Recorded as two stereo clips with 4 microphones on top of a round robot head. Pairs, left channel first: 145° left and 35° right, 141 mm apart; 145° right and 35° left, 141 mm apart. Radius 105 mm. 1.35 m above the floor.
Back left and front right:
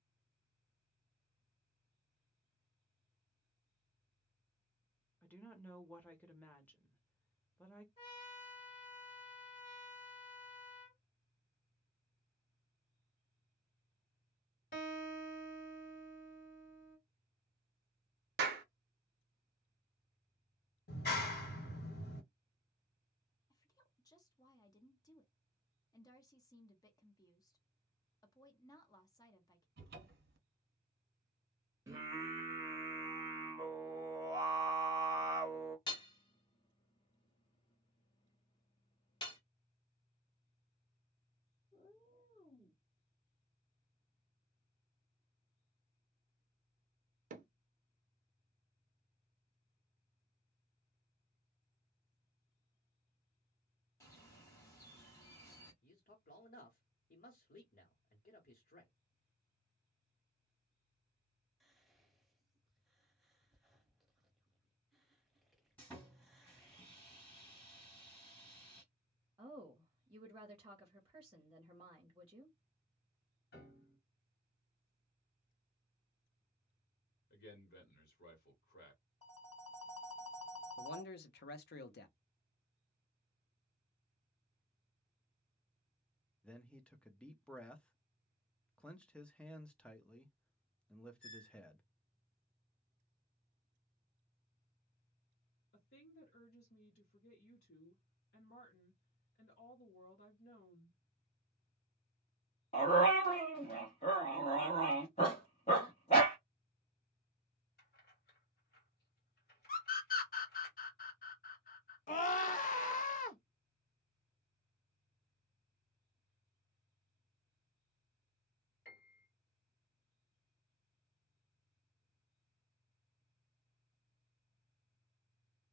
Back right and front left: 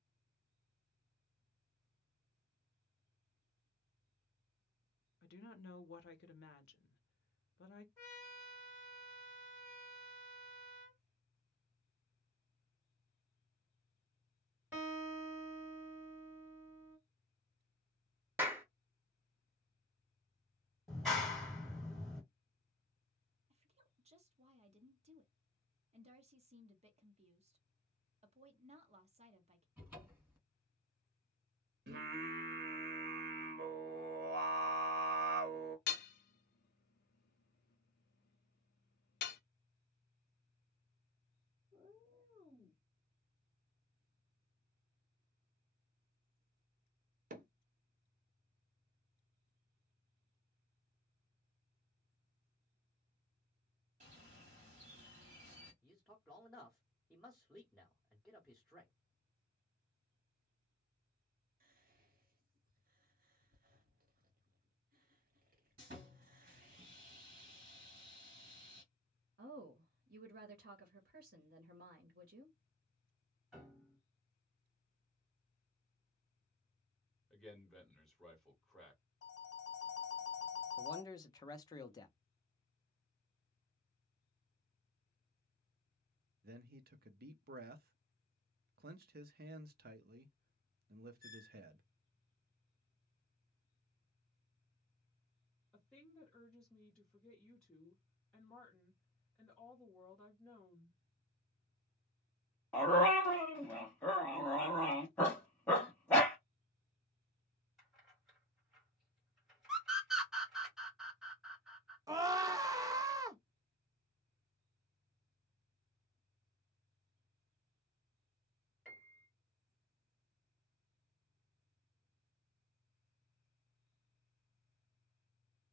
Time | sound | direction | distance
5.2 | a woman speaking | 140° right | 0.6 m
8.0 | a trumpet | 145° left | 1.0 m
14.7 | a guitar | 115° left | 1.5 m
18.4 | a clap | 40° right | 0.6 m
20.9 | a clap | 130° left | 1.2 m
23.5 | a woman speaking | 80° left | 0.8 m
29.8 | a cupboard door | 40° right | 1.1 m
31.9 | singing | 35° left | 0.8 m
35.9 | hammering | 155° right | 0.5 m
41.7 | a cat meowing | 90° left | 1.6 m
47.3 | hammering | straight ahead | 0.6 m
54.0 | a bird | 75° left | 1.3 m
55.8 | a man speaking | 125° left | 1.0 m
61.6 | whispering | 50° left | 1.1 m
65.8 | sawing | 60° left | 1.6 m
69.4 | a woman speaking | 30° left | 0.8 m
73.5 | a piano | 125° left | 1.5 m
77.3 | a man speaking | 130° left | 1.1 m
79.2 | a phone ringing | 160° right | 0.9 m
80.8 | a man speaking | 150° left | 0.5 m
86.4 | a man speaking | 60° left | 0.5 m
91.2 | a squeak | 160° left | 0.9 m
95.7 | a woman speaking | 130° left | 0.8 m
102.7 | a dog barking | 145° left | 0.7 m
107.8 | keys jangling | 125° left | 1.2 m
109.7 | a scream | 125° left | 0.9 m
112.1 | a scream | 105° left | 0.6 m
118.8 | a piano | 125° left | 1.4 m